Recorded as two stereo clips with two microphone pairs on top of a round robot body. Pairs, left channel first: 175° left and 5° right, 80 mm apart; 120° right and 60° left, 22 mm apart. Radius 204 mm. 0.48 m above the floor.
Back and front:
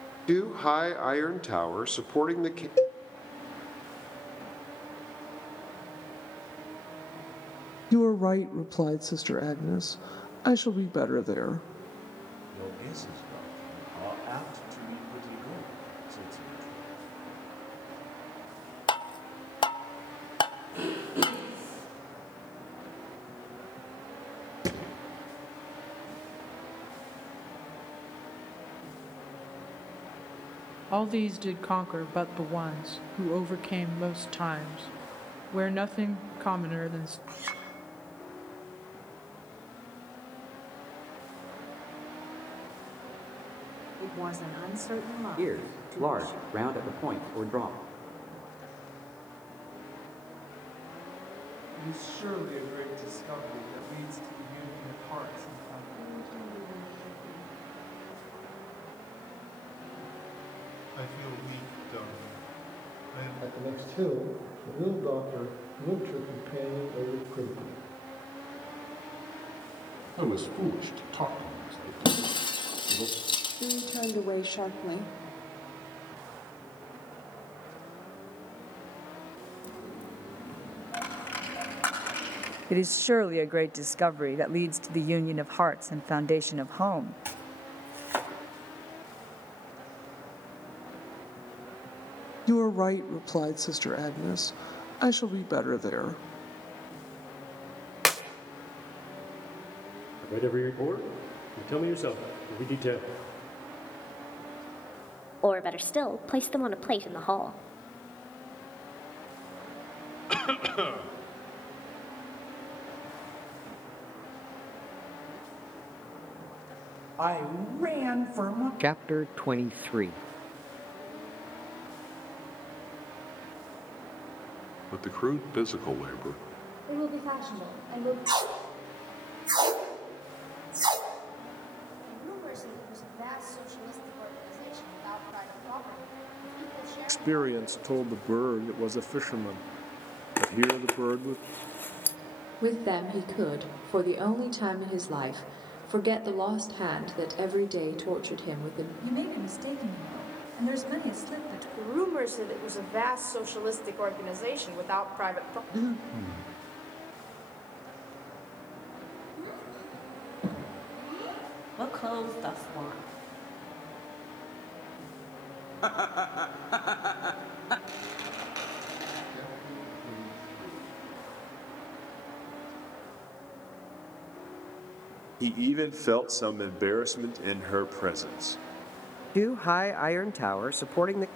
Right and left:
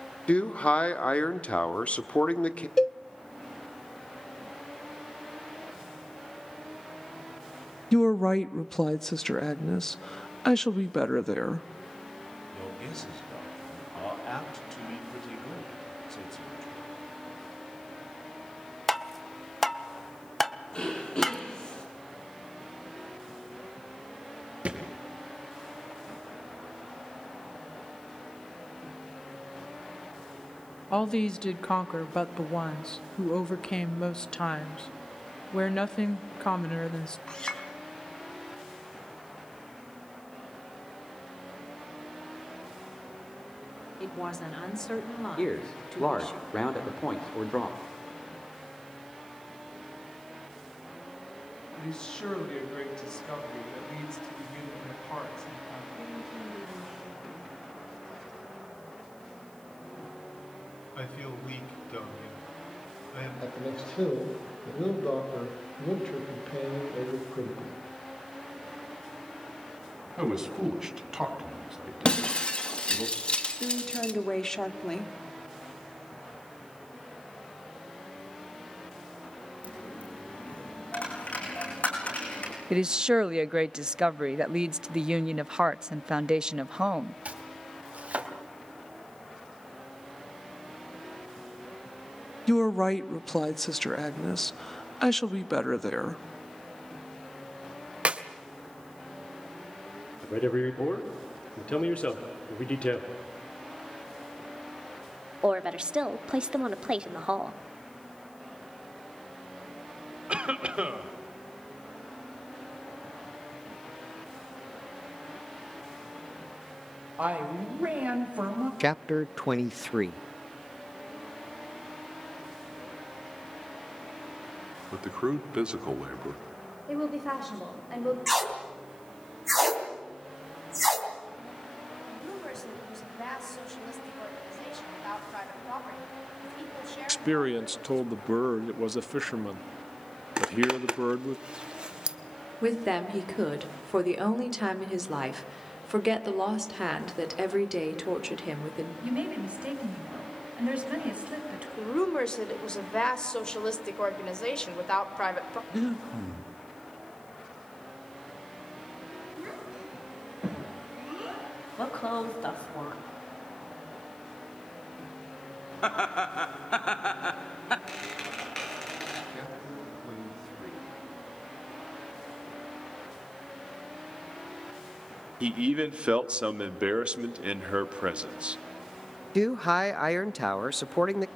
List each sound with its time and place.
0.3 s a man speaking: 105° right, 1.4 m
2.8 s a cowbell: 170° right, 0.8 m
7.9 s a woman speaking: 175° left, 0.9 m
12.5 s a man speaking: 50° right, 5 m
18.9 s tapping: 160° left, 1.1 m
20.7 s throat clearing: 70° right, 7.5 m
24.6 s a thud: 35° left, 5 m
30.9 s a woman speaking: 75° right, 1.5 m
37.3 s a clink: 65° right, 3.5 m
44.0 s a woman speaking: 55° right, 3 m
45.4 s a man speaking: 65° right, 2.5 m
51.8 s a woman speaking: 65° right, 6 m
56.0 s a woman speaking: 25° right, 10 m
61.0 s a man speaking: 130° right, 3 m
63.4 s a man speaking: 65° right, 4.5 m
70.2 s a man speaking: 10° right, 5.5 m
72.0 s breaking glass: 165° right, 2 m
73.6 s a woman speaking: straight behind, 2 m
79.6 s a dropped coin: 115° right, 7.5 m
82.7 s a woman speaking: 30° left, 0.7 m
87.2 s chopping: 60° left, 3.5 m
92.5 s a woman speaking: 165° left, 1.2 m
98.0 s a clap: 85° left, 2 m
100.2 s a man speaking: 130° right, 2.5 m
105.4 s a woman speaking: 105° left, 1.5 m
110.3 s a cough: 95° left, 3 m
117.2 s a woman speaking: 55° left, 3.5 m
118.8 s a man speaking: 35° right, 0.7 m
124.9 s a man speaking: 100° left, 2 m
126.9 s a woman speaking: 30° right, 2.5 m
128.3 s tape being pulled: 30° right, 3 m
132.1 s a woman speaking: 45° right, 4.5 m
137.1 s a man speaking: 15° right, 0.9 m
140.4 s a zipper: 110° left, 0.9 m
142.6 s a woman speaking: 15° right, 2.5 m
149.0 s a woman speaking: 35° left, 5.5 m
151.8 s a woman speaking: 65° right, 2.5 m
155.7 s breathing: 30° right, 1.9 m
159.4 s a child speaking: 5° left, 7 m
161.8 s a woman speaking: 100° right, 4.5 m
165.8 s laughter: 160° right, 2 m
167.9 s a squeak: 45° right, 8.5 m
169.3 s a man speaking: 40° right, 8.5 m
175.4 s a man speaking: 35° left, 1.8 m
179.3 s a man speaking: 165° left, 0.8 m